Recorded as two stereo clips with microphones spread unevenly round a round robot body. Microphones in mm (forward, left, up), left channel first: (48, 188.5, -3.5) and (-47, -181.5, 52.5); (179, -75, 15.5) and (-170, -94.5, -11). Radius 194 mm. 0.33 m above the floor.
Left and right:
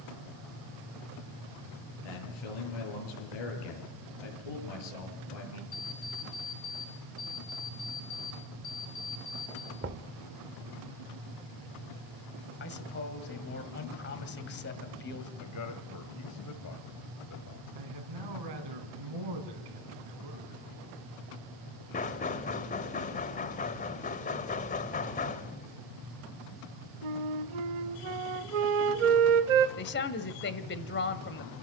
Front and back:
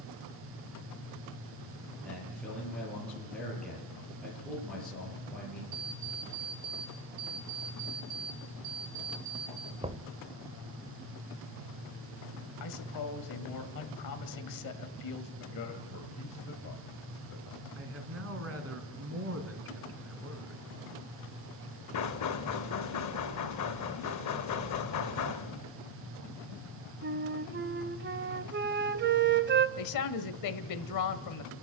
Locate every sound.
2.0 s a man speaking: 90° left, 5.5 m
5.7 s an alarm clock: 155° left, 3.5 m
9.8 s knocking: 140° right, 1.0 m
12.6 s a man speaking: 30° left, 2 m
15.4 s a man speaking: 55° left, 1.5 m
17.8 s a man speaking: 130° right, 4 m
21.9 s knocking: 25° left, 0.9 m
27.0 s a flute: 120° right, 0.8 m
29.8 s a woman speaking: 30° left, 1.3 m